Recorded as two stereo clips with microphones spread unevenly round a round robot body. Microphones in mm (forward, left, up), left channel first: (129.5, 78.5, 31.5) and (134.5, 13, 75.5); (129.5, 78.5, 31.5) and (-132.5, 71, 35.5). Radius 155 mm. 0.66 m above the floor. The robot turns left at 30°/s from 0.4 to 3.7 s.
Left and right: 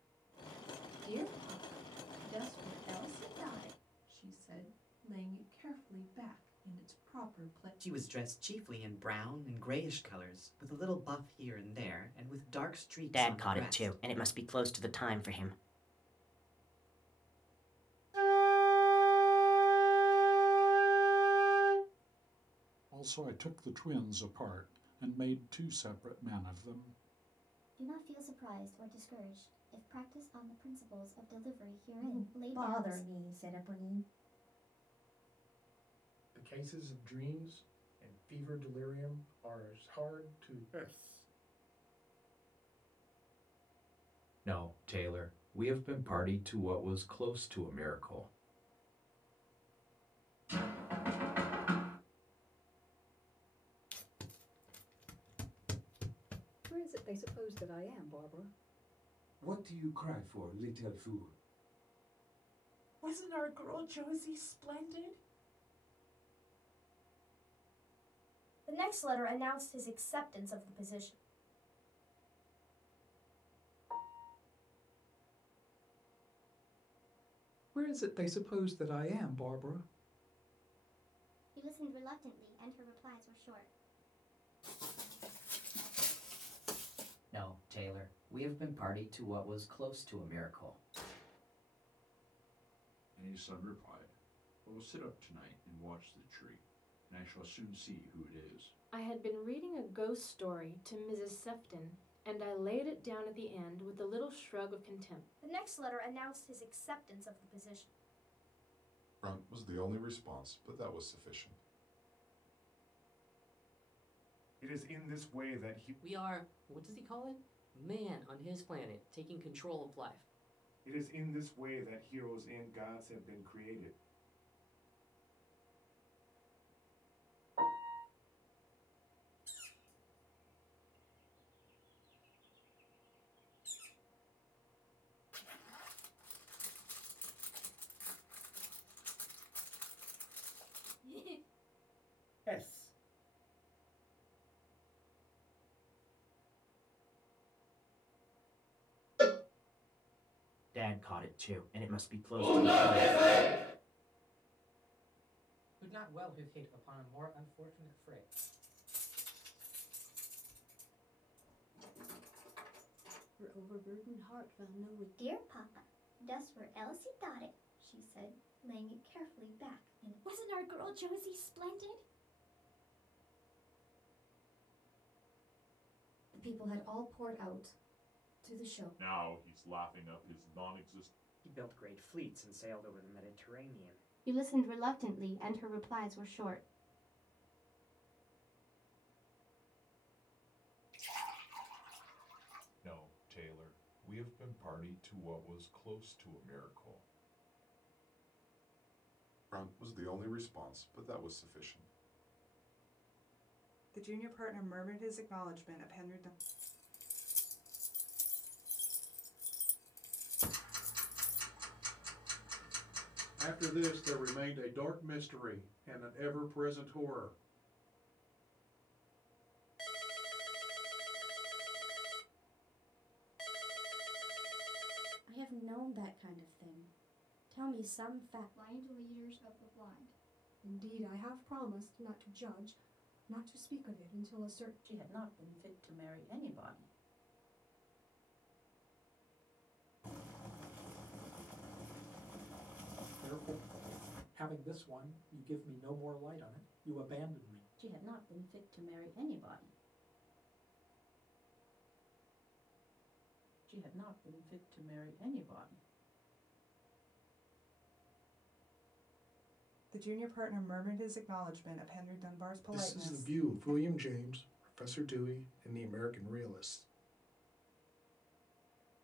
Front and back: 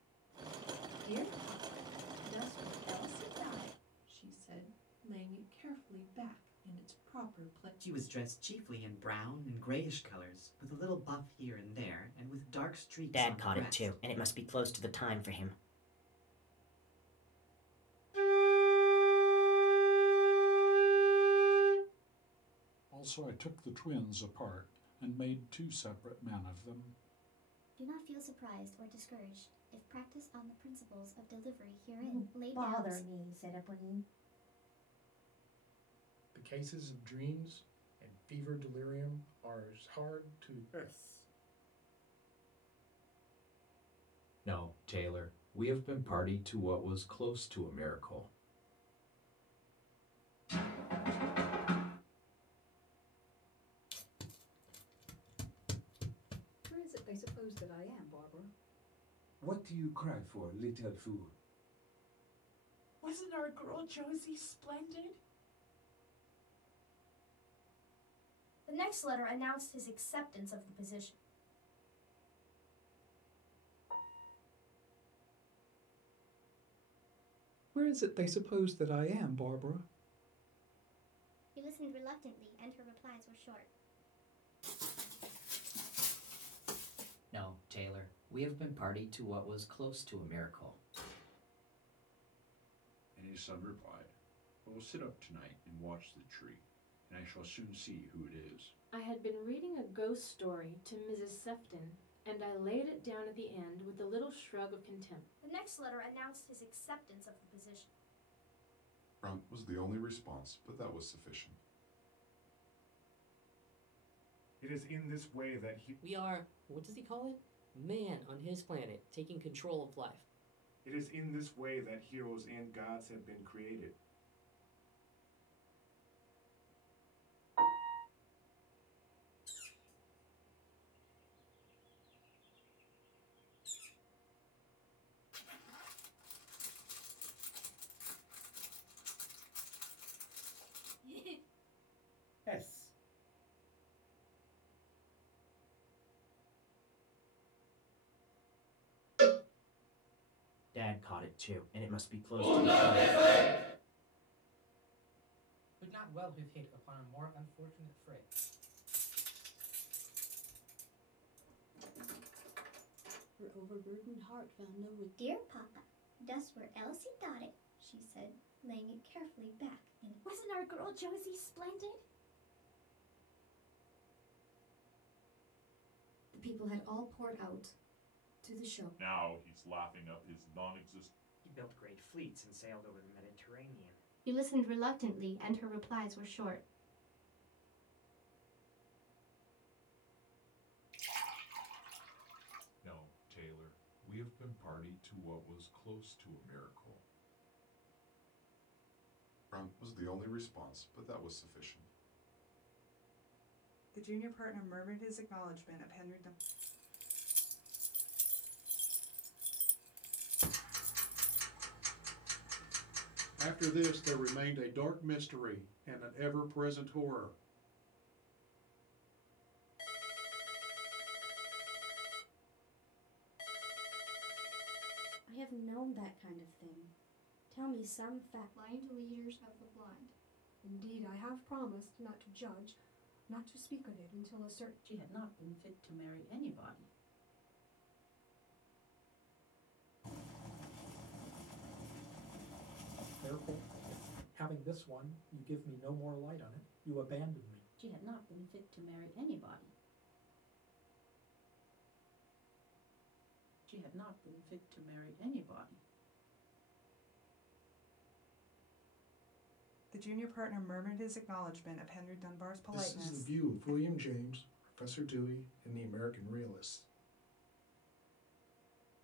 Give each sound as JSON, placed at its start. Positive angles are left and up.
{"t": 1.0, "sound": "a woman speaking", "azimuth_deg": -65, "distance_m": 1.2}
{"t": 7.8, "sound": "a man speaking", "azimuth_deg": 20, "distance_m": 1.7}
{"t": 13.1, "sound": "a man speaking", "azimuth_deg": 60, "distance_m": 0.7}
{"t": 18.1, "sound": "a flute", "azimuth_deg": -30, "distance_m": 1.3}
{"t": 22.9, "sound": "a man speaking", "azimuth_deg": -40, "distance_m": 0.5}
{"t": 27.8, "sound": "a woman speaking", "azimuth_deg": -140, "distance_m": 1.0}
{"t": 32.0, "sound": "a woman speaking", "azimuth_deg": -10, "distance_m": 1.2}
{"t": 36.4, "sound": "a man speaking", "azimuth_deg": 160, "distance_m": 0.8}
{"t": 40.7, "sound": "a man speaking", "azimuth_deg": 65, "distance_m": 0.6}
{"t": 44.5, "sound": "a man speaking", "azimuth_deg": 40, "distance_m": 0.8}
{"t": 50.5, "sound": "knocking", "azimuth_deg": -10, "distance_m": 2.0}
{"t": 53.9, "sound": "tape being pulled", "azimuth_deg": 70, "distance_m": 0.7}
{"t": 56.7, "sound": "a woman speaking", "azimuth_deg": 5, "distance_m": 1.7}
{"t": 59.4, "sound": "a man speaking", "azimuth_deg": -100, "distance_m": 0.8}
{"t": 63.0, "sound": "a woman speaking", "azimuth_deg": -10, "distance_m": 2.0}
{"t": 68.7, "sound": "a woman speaking", "azimuth_deg": -10, "distance_m": 2.0}
{"t": 73.9, "sound": "a piano", "azimuth_deg": 15, "distance_m": 1.6}
{"t": 77.8, "sound": "a woman speaking", "azimuth_deg": 130, "distance_m": 0.6}
{"t": 81.6, "sound": "a woman speaking", "azimuth_deg": -135, "distance_m": 0.6}
{"t": 84.6, "sound": "running footsteps", "azimuth_deg": 145, "distance_m": 0.7}
{"t": 87.3, "sound": "a man speaking", "azimuth_deg": -145, "distance_m": 1.0}
{"t": 90.9, "sound": "a gunshot", "azimuth_deg": 20, "distance_m": 1.5}
{"t": 93.2, "sound": "a man speaking", "azimuth_deg": -120, "distance_m": 1.0}
{"t": 98.9, "sound": "a woman speaking", "azimuth_deg": 40, "distance_m": 1.8}
{"t": 105.4, "sound": "a woman speaking", "azimuth_deg": 15, "distance_m": 1.4}
{"t": 109.2, "sound": "a man speaking", "azimuth_deg": -75, "distance_m": 1.0}
{"t": 114.6, "sound": "a man speaking", "azimuth_deg": 20, "distance_m": 2.0}
{"t": 116.0, "sound": "a man speaking", "azimuth_deg": 135, "distance_m": 0.6}
{"t": 120.8, "sound": "a man speaking", "azimuth_deg": -140, "distance_m": 1.2}
{"t": 127.6, "sound": "a piano", "azimuth_deg": -150, "distance_m": 1.2}
{"t": 129.5, "sound": "a bird", "azimuth_deg": -5, "distance_m": 2.0}
{"t": 135.3, "sound": "a zipper", "azimuth_deg": 20, "distance_m": 1.1}
{"t": 141.0, "sound": "a giggle", "azimuth_deg": -105, "distance_m": 1.3}
{"t": 142.5, "sound": "a man speaking", "azimuth_deg": 45, "distance_m": 1.3}
{"t": 149.2, "sound": "a cowbell", "azimuth_deg": -125, "distance_m": 0.6}
{"t": 150.7, "sound": "a man speaking", "azimuth_deg": 45, "distance_m": 0.9}
{"t": 152.4, "sound": "a shout", "azimuth_deg": 15, "distance_m": 1.7}
{"t": 155.8, "sound": "a man speaking", "azimuth_deg": -110, "distance_m": 1.2}
{"t": 158.3, "sound": "keys jangling", "azimuth_deg": -130, "distance_m": 1.2}
{"t": 163.4, "sound": "a woman speaking", "azimuth_deg": 160, "distance_m": 0.6}
{"t": 165.2, "sound": "a woman speaking", "azimuth_deg": 155, "distance_m": 1.2}
{"t": 170.2, "sound": "a woman speaking", "azimuth_deg": -75, "distance_m": 0.8}
{"t": 176.3, "sound": "a woman speaking", "azimuth_deg": -125, "distance_m": 1.3}
{"t": 179.0, "sound": "a man speaking", "azimuth_deg": -130, "distance_m": 0.7}
{"t": 181.4, "sound": "a man speaking", "azimuth_deg": 0, "distance_m": 1.5}
{"t": 184.3, "sound": "a woman speaking", "azimuth_deg": -150, "distance_m": 1.5}
{"t": 190.9, "sound": "a splash", "azimuth_deg": -140, "distance_m": 0.9}
{"t": 192.8, "sound": "a man speaking", "azimuth_deg": 40, "distance_m": 2.0}
{"t": 199.5, "sound": "a man speaking", "azimuth_deg": -15, "distance_m": 1.8}
{"t": 203.9, "sound": "a woman speaking", "azimuth_deg": 35, "distance_m": 1.0}
{"t": 206.4, "sound": "keys jangling", "azimuth_deg": 95, "distance_m": 0.7}
{"t": 210.4, "sound": "ticking", "azimuth_deg": -100, "distance_m": 1.4}
{"t": 213.4, "sound": "a man speaking", "azimuth_deg": 170, "distance_m": 0.7}
{"t": 219.8, "sound": "a ringtone", "azimuth_deg": 5, "distance_m": 1.2}
{"t": 225.3, "sound": "a woman speaking", "azimuth_deg": -60, "distance_m": 0.8}
{"t": 228.6, "sound": "a woman speaking", "azimuth_deg": 175, "distance_m": 1.5}
{"t": 230.6, "sound": "a woman speaking", "azimuth_deg": -70, "distance_m": 1.0}
{"t": 234.8, "sound": "a woman speaking", "azimuth_deg": -10, "distance_m": 2.0}
{"t": 240.0, "sound": "boiling", "azimuth_deg": -15, "distance_m": 1.9}
{"t": 243.2, "sound": "a man speaking", "azimuth_deg": -105, "distance_m": 1.3}
{"t": 247.8, "sound": "a woman speaking", "azimuth_deg": -140, "distance_m": 0.9}
{"t": 253.7, "sound": "a woman speaking", "azimuth_deg": -165, "distance_m": 1.4}
{"t": 259.9, "sound": "a woman speaking", "azimuth_deg": -90, "distance_m": 0.7}
{"t": 262.7, "sound": "a man speaking", "azimuth_deg": 15, "distance_m": 1.6}